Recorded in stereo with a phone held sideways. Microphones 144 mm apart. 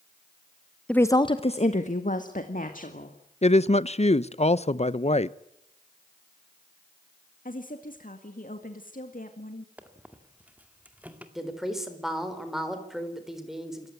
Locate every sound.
0.9 s a woman speaking: 5° left (ahead or behind), 0.7 m; by 3.2 s 75° left (ahead or behind), 2.5 m
3.4 s a woman speaking: 50° left (ahead or behind), 0.7 m
7.5 s a woman speaking: 70° left (ahead or behind), 2 m
9.8 s a squeak: 10° right (ahead or behind), 2 m
11.3 s a woman speaking: centre (ahead or behind), 4 m